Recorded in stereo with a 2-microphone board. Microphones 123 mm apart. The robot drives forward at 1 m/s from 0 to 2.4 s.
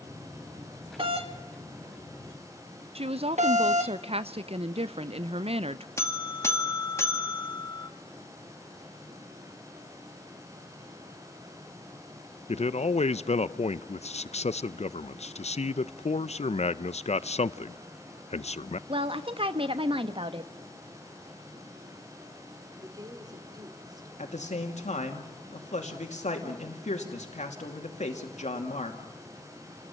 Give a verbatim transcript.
She was often both sarcastic and indifferent in her manner. It had always been a point with successive governments to see that poor Sir Magnus got something, and Sir Ma- Well, I think I've made up my mind about it. At the same time, a flush of excitement and fierceness passed over the face of John Mark.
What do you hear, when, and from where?
1.0 s a doorbell: 45° right (ahead or behind), 2 m; by 4.0 s 70° right (ahead or behind), 1.6 m
3.0 s a woman speaking: 55° right (ahead or behind), 0.6 m
6.0 s a buzzer: 25° left (ahead or behind), 2 m
12.5 s a man speaking: 65° left (ahead or behind), 0.6 m
18.9 s a woman speaking: 45° right (ahead or behind), 1.0 m
22.7 s a woman speaking: 30° right (ahead or behind), 3 m
24.2 s a man speaking: 70° left (ahead or behind), 2.5 m